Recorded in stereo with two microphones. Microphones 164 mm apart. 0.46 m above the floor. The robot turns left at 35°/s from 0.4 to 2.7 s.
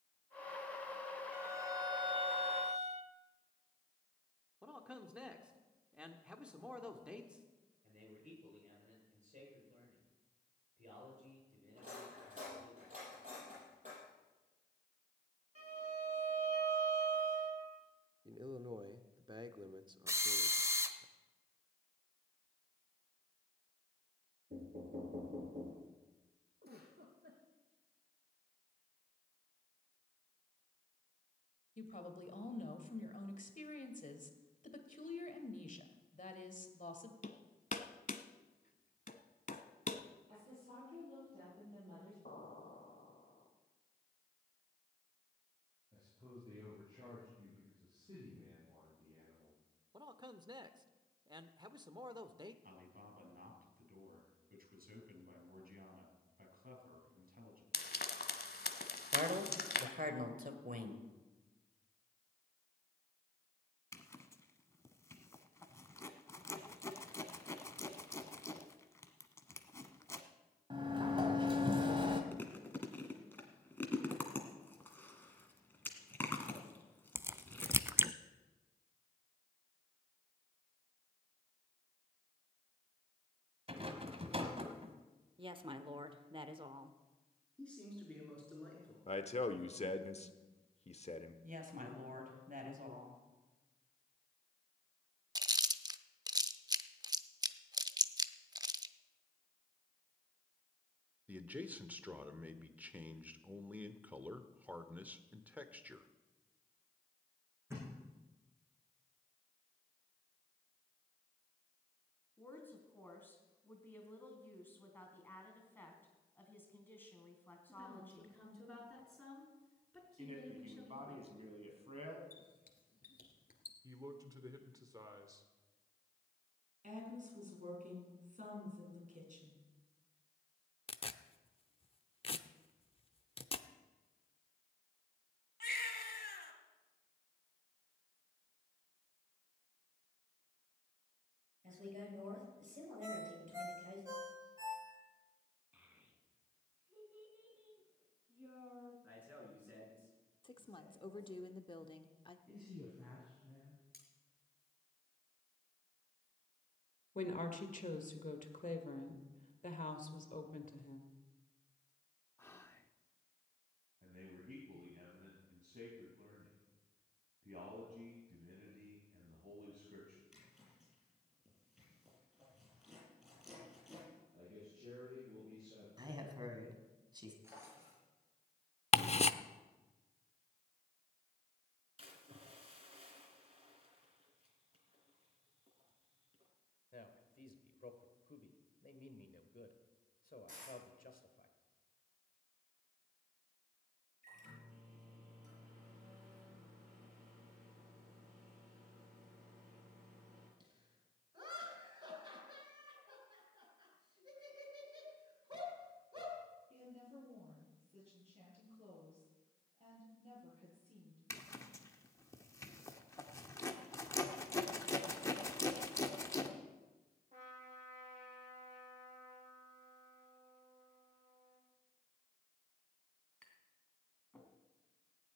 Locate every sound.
1.3 s a violin: 20° right, 0.6 m; by 3.1 s 65° right, 0.6 m
4.6 s a man speaking: 5° right (ahead or behind), 1.3 m
7.8 s a man speaking: 45° right (ahead or behind), 9 m
11.8 s cutlery clinking: 50° right (ahead or behind), 7.5 m
15.6 s a violin: 45° right (ahead or behind), 7 m
18.2 s a man speaking: 30° right (ahead or behind), 0.8 m
20.1 s a drill: 20° right (ahead or behind), 1.1 m
24.5 s knocking: 55° right (ahead or behind), 4 m
26.6 s a giggle: 85° right, 4 m
31.8 s a woman speaking: 50° left (ahead or behind), 1.9 m
37.2 s hammering: 55° left (ahead or behind), 1.0 m
40.3 s a woman speaking: 35° right (ahead or behind), 9 m
42.2 s an explosion: 50° left (ahead or behind), 2.5 m
45.9 s a man speaking: 25° right (ahead or behind), 8.5 m
49.9 s a man speaking: 30° right (ahead or behind), 0.9 m
52.6 s a man speaking: 65° right (ahead or behind), 4 m
57.7 s frying: 80° left, 1.2 m
59.1 s a man speaking: 60° right (ahead or behind), 1.9 m
63.9 s a zipper: 20° left (ahead or behind), 1.1 m
70.7 s a sliding door: 30° right (ahead or behind), 1.7 m
72.3 s chewing: 10° left (ahead or behind), 1.9 m
77.2 s a crack: 15° right (ahead or behind), 0.5 m
83.7 s a rattle: 35° right (ahead or behind), 1.5 m
85.4 s a woman speaking: 35° right (ahead or behind), 1.1 m
87.6 s a man speaking: 5° left (ahead or behind), 5 m
89.1 s a man speaking: 40° left (ahead or behind), 1.0 m
91.4 s a woman speaking: 55° right (ahead or behind), 3 m
95.3 s chewing: 25° right (ahead or behind), 0.6 m
101.3 s a man speaking: 10° right (ahead or behind), 1.1 m
107.7 s a thud: 15° right (ahead or behind), 7.5 m
112.4 s a woman speaking: 10° left (ahead or behind), 3.5 m
117.7 s a woman speaking: 5° left (ahead or behind), 5.5 m
120.2 s a man speaking: 40° right (ahead or behind), 3.5 m
122.3 s a squeak: 60° left (ahead or behind), 2 m
123.8 s a man speaking: 25° right (ahead or behind), 1.3 m
126.8 s a woman speaking: 50° right (ahead or behind), 5 m
130.9 s tearing paper: 35° left (ahead or behind), 0.6 m
135.6 s a baby crying: 80° left, 1.9 m
141.6 s a woman speaking: 50° right (ahead or behind), 9 m
143.0 s a ringtone: 20° right (ahead or behind), 6.5 m
145.7 s a child speaking: 10° right (ahead or behind), 4 m
149.0 s a man speaking: 10° right (ahead or behind), 6.5 m
150.4 s a woman speaking: 30° left (ahead or behind), 1.0 m
152.5 s a man speaking: 5° right (ahead or behind), 4 m
153.9 s cutlery clinking: 75° right (ahead or behind), 4 m
157.2 s a woman speaking: 50° left (ahead or behind), 1.8 m
162.4 s whispering: 15° left (ahead or behind), 0.7 m
164.0 s a man speaking: 55° right (ahead or behind), 3.5 m
170.3 s a zipper: 5° right (ahead or behind), 9 m
174.3 s a man speaking: 40° right (ahead or behind), 8 m
176.0 s a man speaking: 25° right (ahead or behind), 3 m
177.4 s a drawer: 15° right (ahead or behind), 5.5 m
178.9 s ticking: 40° left (ahead or behind), 0.6 m
182.0 s a splash: 35° right (ahead or behind), 3 m
186.9 s a man speaking: 60° left (ahead or behind), 1.7 m
190.5 s a dropped coin: 50° right (ahead or behind), 7.5 m
194.2 s a microwave: 55° right (ahead or behind), 6.5 m
200.6 s laughter: 30° right (ahead or behind), 4.5 m
206.7 s a woman speaking: 40° right (ahead or behind), 8 m
211.3 s a zipper: 20° left (ahead or behind), 1.2 m
217.3 s a trumpet: 45° right (ahead or behind), 5 m
223.4 s tapping: 5° left (ahead or behind), 3 m